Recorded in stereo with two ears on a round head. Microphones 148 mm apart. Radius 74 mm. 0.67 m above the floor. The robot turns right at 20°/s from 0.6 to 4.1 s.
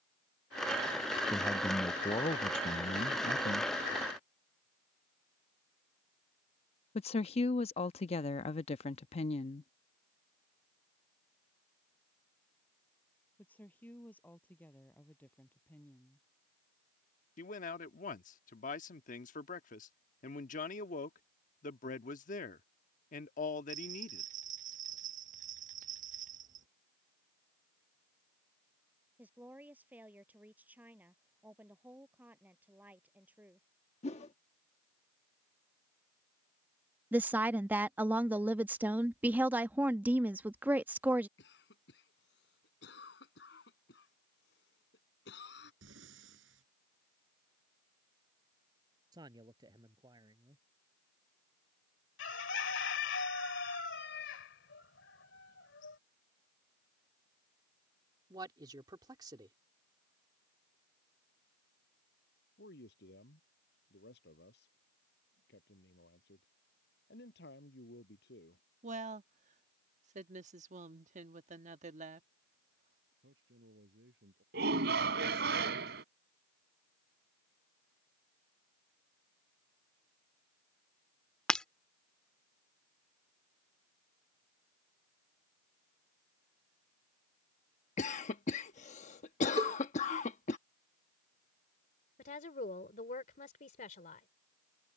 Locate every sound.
1.3 s a man speaking: 10° left; by 3.7 s 60° left
7.0 s a woman speaking: 35° left (ahead or behind)
13.4 s a woman speaking: 10° left (ahead or behind)
17.4 s a man speaking: 45° left (ahead or behind)
23.7 s a bell: 45° right (ahead or behind)
29.2 s a woman speaking: 10° right (ahead or behind)
34.0 s a whoosh: 40° left (ahead or behind)
37.1 s a woman speaking: 10° right (ahead or behind)
41.4 s a cough: 70° left (ahead or behind)
45.8 s breathing: 85° right
49.1 s a man speaking: 25° right (ahead or behind)
52.2 s a bird: 75° left (ahead or behind)
58.3 s a man speaking: 25° right (ahead or behind)
62.6 s a man speaking: 65° left (ahead or behind)
68.8 s a woman speaking: 40° right (ahead or behind)
73.2 s a man speaking: 70° right (ahead or behind)
74.5 s a shout: 65° right (ahead or behind)
81.5 s breaking glass: 5° left (ahead or behind)
88.0 s a cough: 40° left (ahead or behind)
89.6 s a cowbell: 25° right (ahead or behind)
92.2 s a woman speaking: 45° left (ahead or behind)